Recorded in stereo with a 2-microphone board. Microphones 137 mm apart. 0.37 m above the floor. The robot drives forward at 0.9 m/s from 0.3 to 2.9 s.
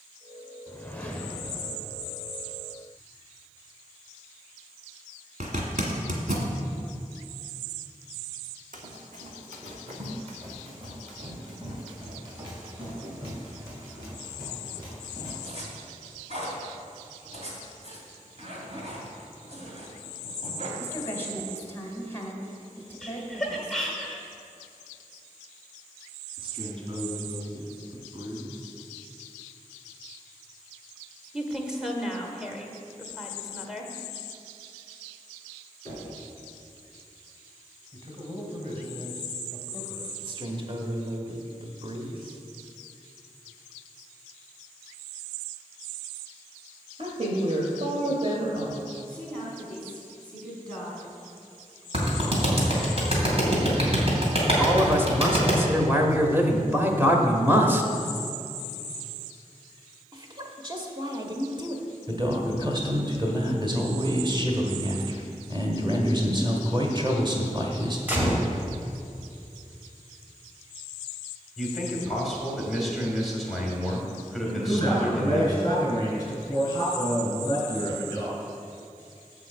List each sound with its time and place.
0.7 s a whoosh: 15° left (ahead or behind), 0.8 m; by 2.0 s 5° left (ahead or behind), 1.7 m
5.4 s a zipper: 70° right (ahead or behind), 1.6 m
8.7 s running footsteps: 75° right (ahead or behind), 1.6 m; by 15.3 s 35° right (ahead or behind), 7 m
15.4 s a zipper: 55° right (ahead or behind), 2.5 m
20.8 s a woman speaking: 15° left (ahead or behind), 1.7 m
23.0 s laughter: 5° left (ahead or behind), 1.1 m
26.4 s a man speaking: 40° right (ahead or behind), 3 m
31.3 s a woman speaking: 5° right (ahead or behind), 1.3 m
35.9 s knocking: 60° right (ahead or behind), 4 m
37.9 s a man speaking: 40° right (ahead or behind), 2.5 m
40.2 s a man speaking: 40° right (ahead or behind), 1.2 m
47.0 s a woman speaking: 50° right (ahead or behind), 1.3 m
49.1 s a woman speaking: 5° left (ahead or behind), 2.5 m
51.9 s a clap: 45° right (ahead or behind), 2.5 m
54.6 s a man speaking: 15° right (ahead or behind), 1.1 m
60.1 s a woman speaking: 35° right (ahead or behind), 1.2 m
62.1 s a man speaking: 35° right (ahead or behind), 1.5 m
68.1 s a gunshot: 15° right (ahead or behind), 1.5 m
71.6 s a man speaking: centre (ahead or behind), 2 m
74.5 s a man speaking: 30° left (ahead or behind), 3.5 m